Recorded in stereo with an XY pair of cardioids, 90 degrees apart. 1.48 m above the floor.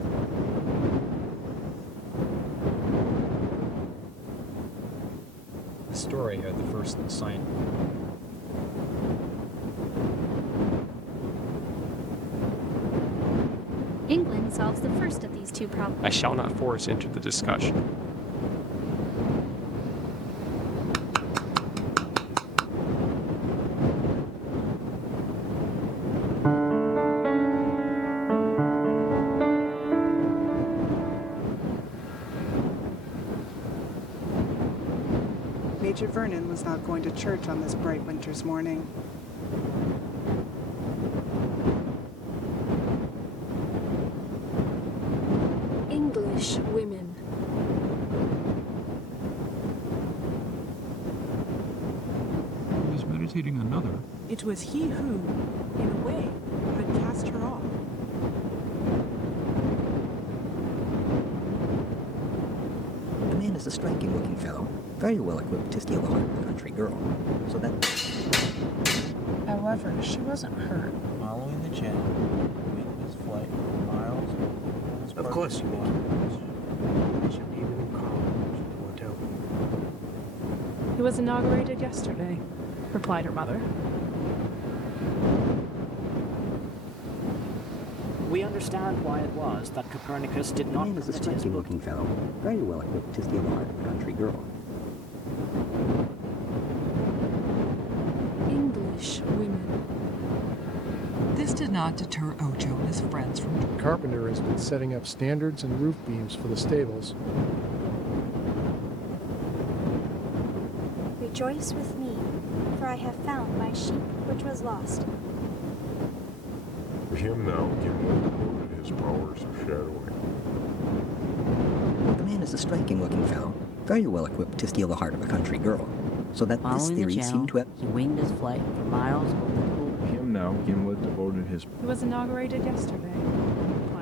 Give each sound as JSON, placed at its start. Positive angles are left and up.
{"t": 5.9, "sound": "a man speaking", "azimuth_deg": -25}
{"t": 14.1, "sound": "a woman speaking", "azimuth_deg": -40}
{"t": 16.0, "sound": "a man speaking", "azimuth_deg": -10}
{"t": 20.9, "sound": "a clap", "azimuth_deg": -60}
{"t": 26.4, "sound": "a piano", "azimuth_deg": -25}
{"t": 35.8, "sound": "a woman speaking", "azimuth_deg": 60}
{"t": 45.9, "sound": "a woman speaking", "azimuth_deg": 25}
{"t": 52.8, "sound": "a man speaking", "azimuth_deg": -35}
{"t": 54.3, "sound": "a woman speaking", "azimuth_deg": -25}
{"t": 63.3, "sound": "a man speaking", "azimuth_deg": -20}
{"t": 67.8, "sound": "hammering", "azimuth_deg": 25}
{"t": 69.5, "sound": "a woman speaking", "azimuth_deg": -25}
{"t": 71.2, "sound": "a man speaking", "azimuth_deg": -5}
{"t": 75.2, "sound": "a man speaking", "azimuth_deg": -55}
{"t": 81.0, "sound": "a woman speaking", "azimuth_deg": -45}
{"t": 88.3, "sound": "a man speaking", "azimuth_deg": -40}
{"t": 90.7, "sound": "a man speaking", "azimuth_deg": 50}
{"t": 98.5, "sound": "a woman speaking", "azimuth_deg": -35}
{"t": 101.4, "sound": "a woman speaking", "azimuth_deg": -25}
{"t": 103.7, "sound": "a man speaking", "azimuth_deg": -30}
{"t": 111.2, "sound": "a woman speaking", "azimuth_deg": -35}
{"t": 117.1, "sound": "a man speaking", "azimuth_deg": 60}
{"t": 122.2, "sound": "a man speaking", "azimuth_deg": 40}
{"t": 126.6, "sound": "a man speaking", "azimuth_deg": 35}
{"t": 130.0, "sound": "a man speaking", "azimuth_deg": 0}
{"t": 131.8, "sound": "a woman speaking", "azimuth_deg": -35}